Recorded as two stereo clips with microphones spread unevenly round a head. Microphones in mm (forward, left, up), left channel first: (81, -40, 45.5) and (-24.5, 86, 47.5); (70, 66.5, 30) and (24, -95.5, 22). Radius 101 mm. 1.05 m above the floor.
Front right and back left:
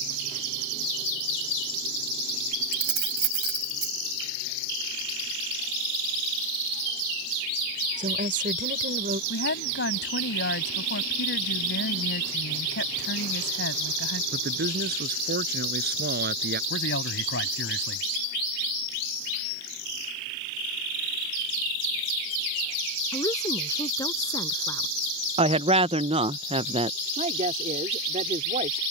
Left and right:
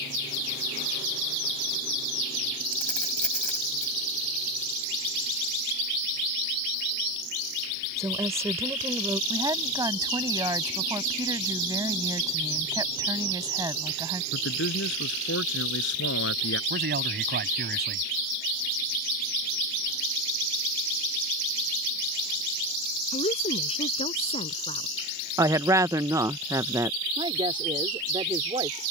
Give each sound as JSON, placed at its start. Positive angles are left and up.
{"t": 2.7, "sound": "keys jangling", "azimuth_deg": 160}
{"t": 8.0, "sound": "a woman speaking", "azimuth_deg": 180}
{"t": 9.3, "sound": "a woman speaking", "azimuth_deg": -35}
{"t": 14.3, "sound": "a man speaking", "azimuth_deg": 105}
{"t": 16.7, "sound": "a man speaking", "azimuth_deg": -80}
{"t": 23.1, "sound": "a woman speaking", "azimuth_deg": 20}
{"t": 25.4, "sound": "a woman speaking", "azimuth_deg": -175}
{"t": 27.2, "sound": "a woman speaking", "azimuth_deg": -175}